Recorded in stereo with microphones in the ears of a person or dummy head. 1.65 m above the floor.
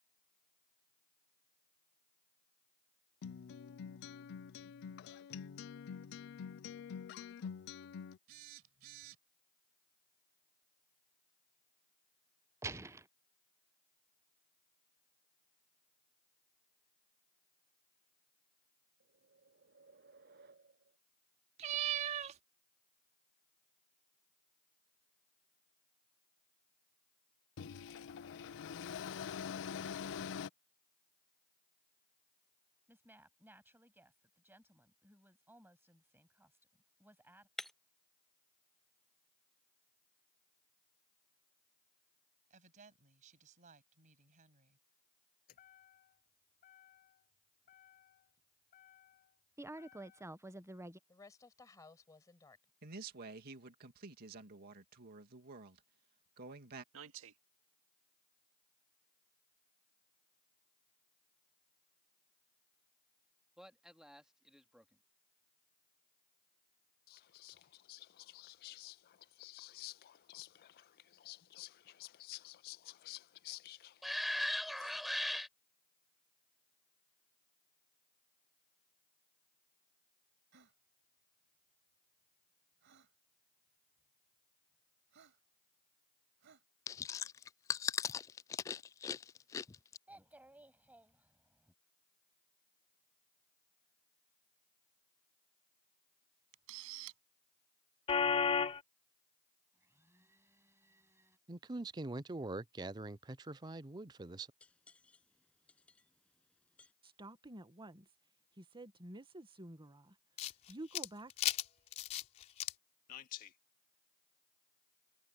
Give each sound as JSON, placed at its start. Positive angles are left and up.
{"t": 3.2, "sound": "a guitar", "side_deg": 60}
{"t": 8.3, "sound": "a phone buzzing", "side_deg": -50}
{"t": 12.6, "sound": "a gunshot", "side_deg": -15}
{"t": 19.0, "sound": "a whoosh", "side_deg": -55}
{"t": 21.6, "sound": "a cat meowing", "side_deg": -35}
{"t": 27.6, "sound": "a microwave", "side_deg": 65}
{"t": 32.9, "sound": "a woman speaking", "side_deg": -10}
{"t": 37.6, "sound": "breaking glass", "side_deg": 5}
{"t": 42.5, "sound": "a woman speaking", "side_deg": -40}
{"t": 45.5, "sound": "a chime", "side_deg": 50}
{"t": 49.6, "sound": "a woman speaking", "side_deg": -10}
{"t": 51.1, "sound": "a woman speaking", "side_deg": 20}
{"t": 52.8, "sound": "a man speaking", "side_deg": -55}
{"t": 56.9, "sound": "a man speaking", "side_deg": -75}
{"t": 63.6, "sound": "a man speaking", "side_deg": 0}
{"t": 67.1, "sound": "whispering", "side_deg": 55}
{"t": 74.0, "sound": "a shout", "side_deg": 0}
{"t": 80.5, "sound": "a gasp", "side_deg": -55}
{"t": 86.9, "sound": "chewing", "side_deg": 20}
{"t": 90.1, "sound": "a child speaking", "side_deg": -5}
{"t": 96.5, "sound": "a camera shutter", "side_deg": -75}
{"t": 98.1, "sound": "a car horn", "side_deg": 30}
{"t": 99.7, "sound": "a blender", "side_deg": -10}
{"t": 101.5, "sound": "a man speaking", "side_deg": -20}
{"t": 104.6, "sound": "cutlery clinking", "side_deg": 5}
{"t": 107.0, "sound": "a woman speaking", "side_deg": -20}
{"t": 110.4, "sound": "a camera shutter", "side_deg": 35}
{"t": 113.1, "sound": "a man speaking", "side_deg": 50}